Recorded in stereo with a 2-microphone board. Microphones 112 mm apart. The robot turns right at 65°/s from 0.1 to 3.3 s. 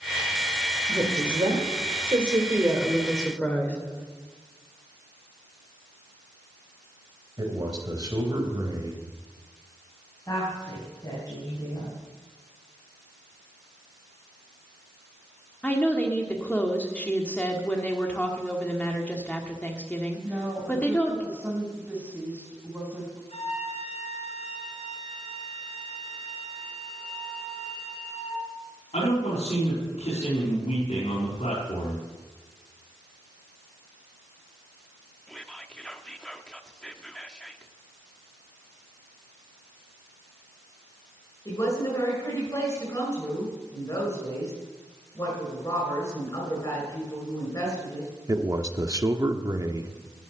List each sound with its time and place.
0.9 s a woman speaking: 140° right, 2 m; by 3.8 s 15° left, 2 m
7.4 s a man speaking: 40° right (ahead or behind), 3 m
10.3 s a woman speaking: 35° left (ahead or behind), 4.5 m
15.6 s a woman speaking: 15° left (ahead or behind), 1.3 m
20.2 s a woman speaking: 15° right (ahead or behind), 3.5 m
23.3 s a flute: 80° left, 6 m
28.9 s a man speaking: 75° left (ahead or behind), 5 m
35.3 s whispering: 5° left (ahead or behind), 0.7 m
41.5 s a woman speaking: 30° left (ahead or behind), 6 m
48.3 s a man speaking: 35° right (ahead or behind), 0.8 m